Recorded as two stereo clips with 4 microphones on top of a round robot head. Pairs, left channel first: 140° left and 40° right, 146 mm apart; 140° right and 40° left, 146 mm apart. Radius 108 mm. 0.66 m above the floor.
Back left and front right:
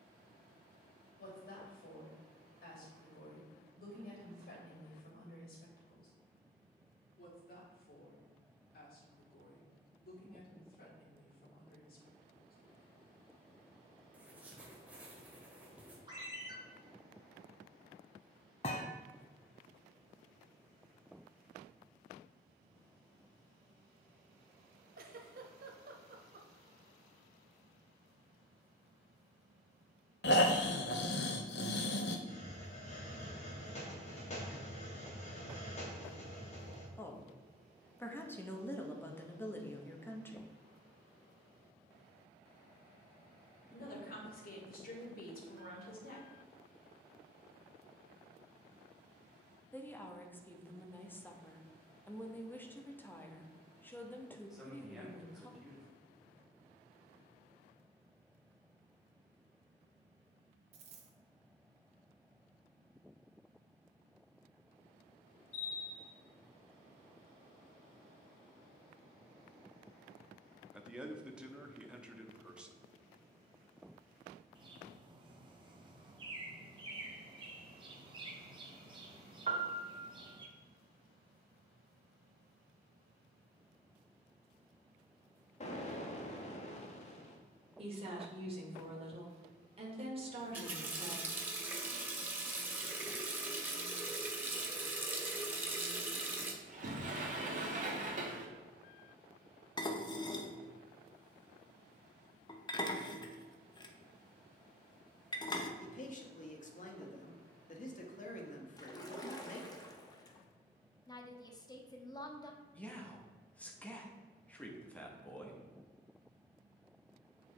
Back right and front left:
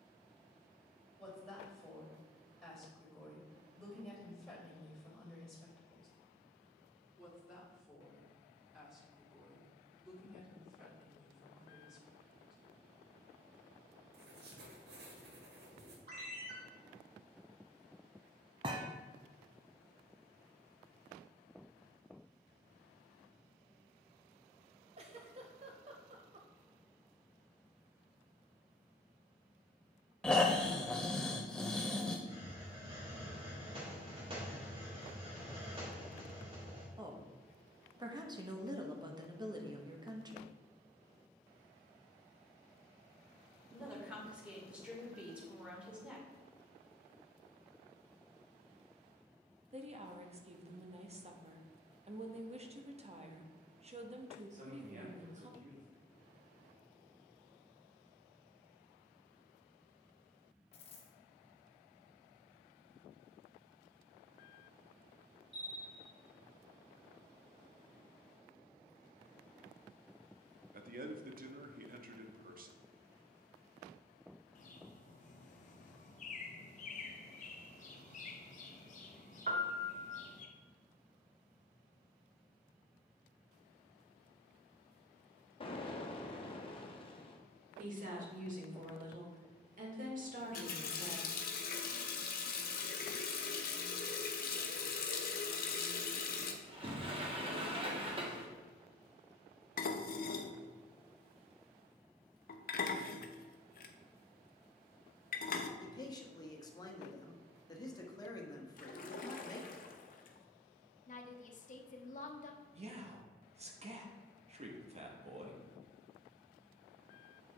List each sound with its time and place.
1.2 s a woman speaking: 135° left, 3 m
7.2 s a woman speaking: 125° left, 1.9 m
14.1 s writing: 40° left, 1.5 m
16.1 s a ringtone: 25° left, 2.5 m
18.6 s a thud: 95° left, 0.6 m
25.0 s a giggle: 10° right, 0.7 m
30.2 s snoring: 135° left, 0.6 m
32.3 s a hiss: 95° left, 3 m
37.0 s a woman speaking: 75° left, 1.3 m
43.7 s a woman speaking: 125° left, 2 m
49.7 s a woman speaking: 65° left, 1.1 m
54.5 s a man speaking: 45° left, 1.6 m
60.7 s a dropped coin: 90° right, 0.9 m
65.5 s a bell: 100° left, 3 m
70.7 s a man speaking: 45° left, 1.0 m
74.5 s a bird: 100° right, 1.0 m
79.5 s a piano: 5° left, 1.1 m
85.6 s an explosion: 175° left, 1.2 m
87.8 s a woman speaking: 10° left, 2 m
90.4 s a running tap: 120° right, 1.2 m
96.6 s a sliding door: 10° right, 1.4 m
99.8 s dishes clattering: 160° right, 0.8 m
105.8 s a man speaking: 160° left, 1.4 m
108.8 s a splash: 160° right, 1.0 m
111.1 s a woman speaking: 160° right, 1.1 m
112.7 s a man speaking: 60° left, 1.2 m